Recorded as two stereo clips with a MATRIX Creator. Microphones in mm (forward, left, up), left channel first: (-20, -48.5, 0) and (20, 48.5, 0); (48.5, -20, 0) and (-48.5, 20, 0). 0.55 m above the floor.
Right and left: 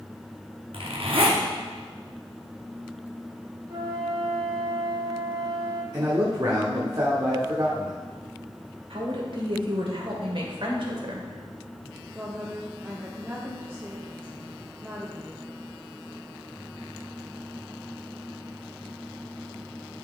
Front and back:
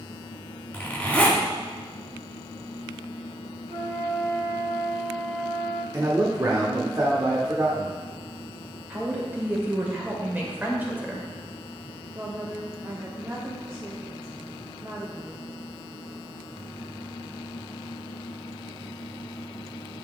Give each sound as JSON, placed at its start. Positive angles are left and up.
{"t": 0.7, "sound": "a zipper", "azimuth_deg": 55, "distance_m": 1.8}
{"t": 3.7, "sound": "a flute", "azimuth_deg": 125, "distance_m": 2.0}
{"t": 5.9, "sound": "a man speaking", "azimuth_deg": 110, "distance_m": 1.1}
{"t": 8.9, "sound": "a woman speaking", "azimuth_deg": 90, "distance_m": 1.8}
{"t": 12.2, "sound": "a woman speaking", "azimuth_deg": 115, "distance_m": 0.8}